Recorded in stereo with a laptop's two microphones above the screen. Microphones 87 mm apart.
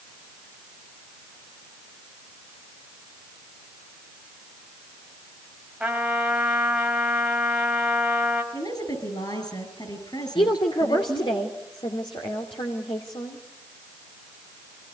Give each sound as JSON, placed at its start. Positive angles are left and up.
{"t": 5.8, "sound": "a trumpet", "side_deg": -10, "distance_m": 3.5}
{"t": 8.5, "sound": "a woman speaking", "side_deg": 50, "distance_m": 7.5}
{"t": 10.3, "sound": "a woman speaking", "side_deg": 75, "distance_m": 2.5}